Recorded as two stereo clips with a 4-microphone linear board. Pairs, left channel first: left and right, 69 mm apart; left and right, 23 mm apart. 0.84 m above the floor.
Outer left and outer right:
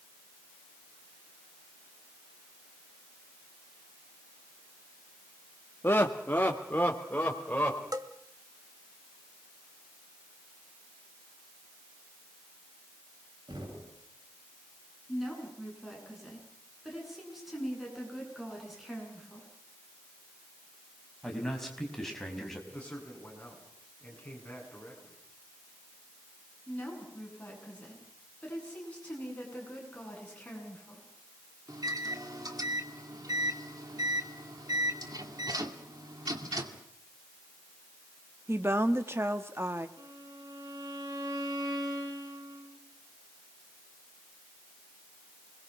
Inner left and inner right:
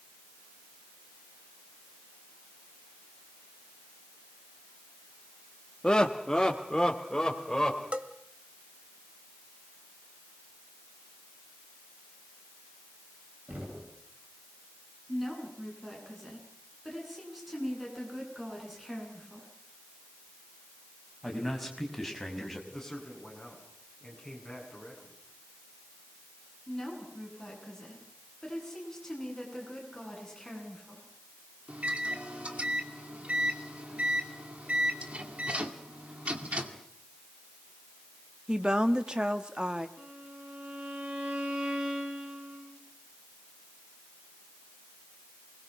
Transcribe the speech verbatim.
No, replied Cosette, but it seems to me that the good God is caring for. I do not speak to strangers. The servant went out and came back directly. No, replied Cosette, but it seems to me that the good God is caring for. He bound the child's eye.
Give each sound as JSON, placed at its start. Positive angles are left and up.
{"t": 5.8, "sound": "laughter", "side_deg": 35, "distance_m": 1.4}
{"t": 7.9, "sound": "a bell", "side_deg": -60, "distance_m": 1.6}
{"t": 13.5, "sound": "knocking", "side_deg": -80, "distance_m": 10.0}
{"t": 15.1, "sound": "a woman speaking", "side_deg": -5, "distance_m": 8.5}
{"t": 21.2, "sound": "a man speaking", "side_deg": 5, "distance_m": 5.5}
{"t": 22.7, "sound": "a man speaking", "side_deg": 20, "distance_m": 8.0}
{"t": 26.7, "sound": "a woman speaking", "side_deg": 15, "distance_m": 9.5}
{"t": 31.7, "sound": "a microwave", "side_deg": -65, "distance_m": 2.0}
{"t": 38.5, "sound": "a woman speaking", "side_deg": -35, "distance_m": 1.4}
{"t": 40.0, "sound": "a violin", "side_deg": -70, "distance_m": 4.5}